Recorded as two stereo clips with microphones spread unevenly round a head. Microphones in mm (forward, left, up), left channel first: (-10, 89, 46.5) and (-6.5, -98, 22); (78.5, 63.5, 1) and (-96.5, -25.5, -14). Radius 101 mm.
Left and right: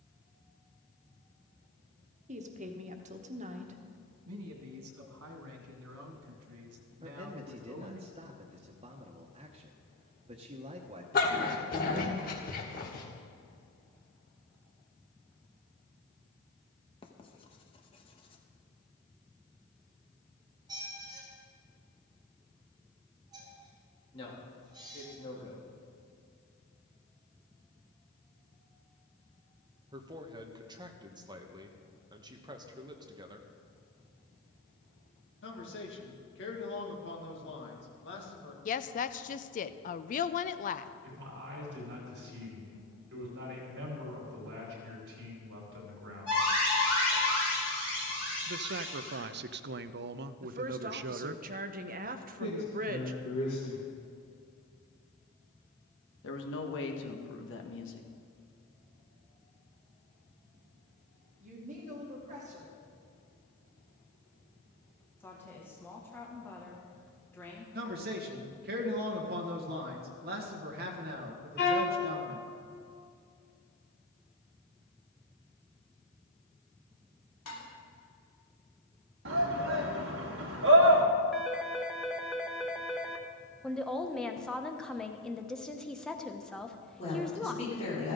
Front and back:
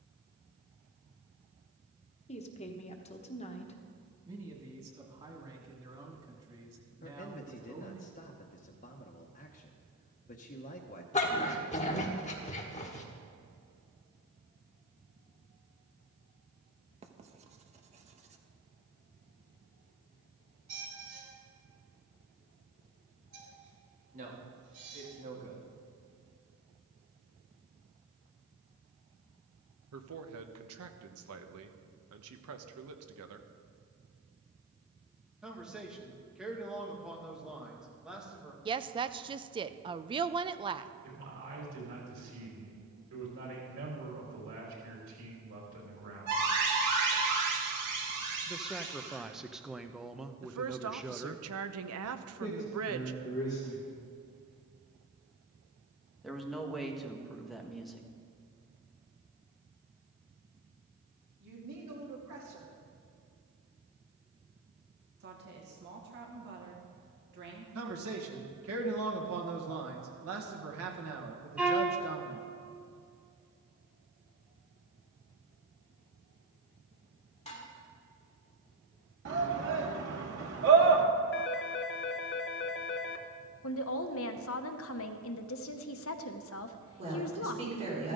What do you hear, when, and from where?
2.3 s a woman speaking: 30° right, 1.0 m
4.3 s a man speaking: 85° right, 1.9 m
7.0 s a man speaking: 25° right, 0.9 m
11.1 s a dog barking: 65° left, 1.5 m
17.0 s writing: 150° left, 1.1 m
20.7 s a squeak: 160° right, 3.5 m
24.1 s a man speaking: 155° left, 3 m
29.9 s a man speaking: 160° right, 1.2 m
35.4 s a man speaking: 120° left, 2 m
38.6 s a woman speaking: 140° left, 0.6 m
41.0 s a man speaking: 120° right, 5 m
46.3 s an alarm: 150° right, 6 m
48.5 s a man speaking: 65° right, 0.6 m
50.4 s a woman speaking: 140° right, 0.9 m
52.4 s a man speaking: 100° left, 2 m
56.2 s a man speaking: 115° left, 1.6 m
61.4 s a woman speaking: 140° right, 3 m
65.2 s a woman speaking: 170° left, 1.9 m
67.8 s a man speaking: 130° right, 1.7 m
71.6 s a violin: 120° left, 4 m
77.5 s dishes clattering: 85° left, 2.5 m
79.2 s a shout: 115° right, 2.5 m
81.3 s a phone ringing: 5° left, 0.8 m
83.6 s a woman speaking: 5° left, 1.0 m
87.0 s a woman speaking: 150° left, 5.5 m